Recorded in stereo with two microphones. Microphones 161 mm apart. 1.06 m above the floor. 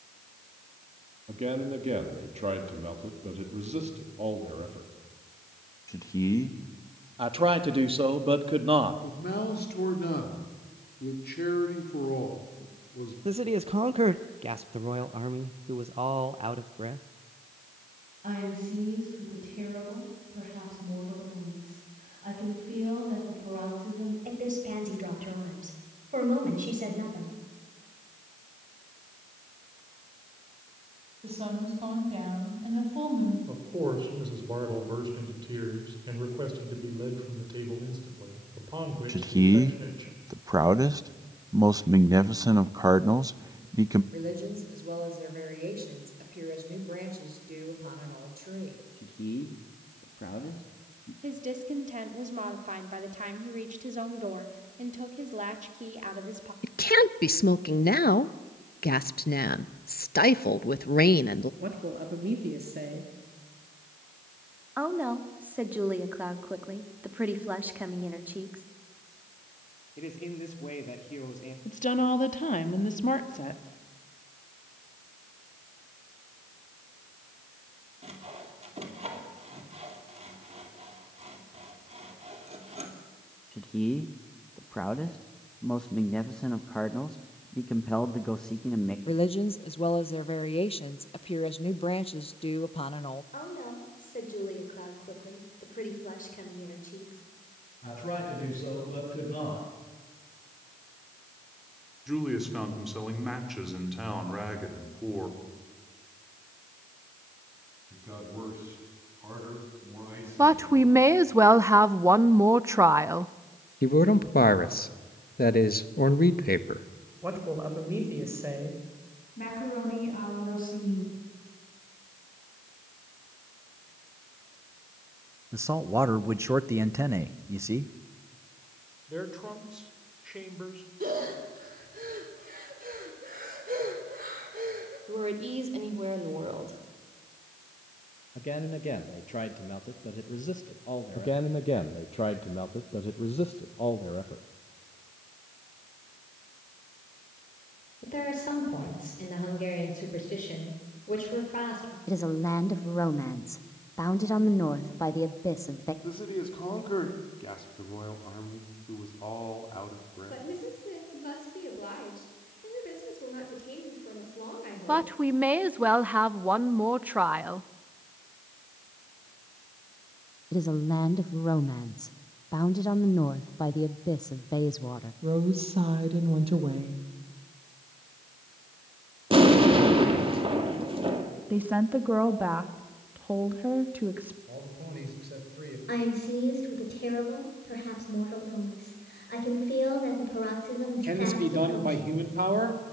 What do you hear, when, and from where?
1.3 s a man speaking: 40° right (ahead or behind), 2.5 m
5.9 s a man speaking: 20° left (ahead or behind), 1.4 m
7.2 s a man speaking: 35° right (ahead or behind), 1.6 m
9.0 s a man speaking: 75° left (ahead or behind), 2.5 m
13.2 s a man speaking: 40° right (ahead or behind), 0.7 m
18.2 s a woman speaking: 55° right (ahead or behind), 8.5 m
24.2 s a woman speaking: 50° right (ahead or behind), 6.5 m
31.2 s a woman speaking: 35° right (ahead or behind), 6.5 m
33.5 s a man speaking: 30° right (ahead or behind), 4.5 m
39.1 s a man speaking: 20° right (ahead or behind), 0.7 m
44.1 s a woman speaking: 65° right (ahead or behind), 4.5 m
49.0 s a man speaking: 80° left, 1.6 m
51.2 s a woman speaking: 50° right (ahead or behind), 2.5 m
56.6 s a woman speaking: 65° left (ahead or behind), 0.7 m
61.6 s a woman speaking: 75° right (ahead or behind), 2.5 m
64.8 s a woman speaking: 10° right (ahead or behind), 2 m
70.0 s a man speaking: 45° left (ahead or behind), 2.5 m
71.7 s a woman speaking: 50° left (ahead or behind), 1.6 m
78.0 s sawing: 40° right (ahead or behind), 3 m
83.5 s a man speaking: 5° left (ahead or behind), 1.0 m
89.1 s a woman speaking: 35° left (ahead or behind), 0.9 m
93.3 s a woman speaking: 55° left (ahead or behind), 5 m
97.8 s a man speaking: 45° left (ahead or behind), 9.5 m
102.1 s a man speaking: centre (ahead or behind), 4 m
107.9 s a man speaking: 15° right (ahead or behind), 8 m
110.4 s a woman speaking: 15° right (ahead or behind), 0.6 m
113.8 s a man speaking: 65° left (ahead or behind), 1.1 m
117.2 s a woman speaking: 15° right (ahead or behind), 4.5 m
119.4 s a woman speaking: 55° left (ahead or behind), 8.5 m
125.5 s a man speaking: 15° right (ahead or behind), 0.9 m
129.1 s a man speaking: 5° right (ahead or behind), 3 m
131.0 s breathing: 60° right (ahead or behind), 3.5 m
135.1 s a woman speaking: 40° right (ahead or behind), 3 m
138.3 s a man speaking: 50° left (ahead or behind), 1.2 m
141.2 s a man speaking: 40° left (ahead or behind), 0.9 m
148.0 s a woman speaking: 50° left (ahead or behind), 3.5 m
152.1 s a woman speaking: 20° left (ahead or behind), 1.5 m
156.0 s a man speaking: 30° left (ahead or behind), 3 m
160.3 s a woman speaking: 60° left (ahead or behind), 4 m
164.9 s a woman speaking: 10° right (ahead or behind), 0.7 m
170.5 s a woman speaking: 25° left (ahead or behind), 0.7 m
175.2 s a woman speaking: 35° right (ahead or behind), 1.7 m
179.3 s an explosion: 35° right (ahead or behind), 2.5 m
181.5 s a woman speaking: 10° right (ahead or behind), 1.4 m
184.5 s a man speaking: 80° right, 5 m
185.9 s a woman speaking: 85° left, 5.5 m
191.0 s a man speaking: 65° right (ahead or behind), 2.5 m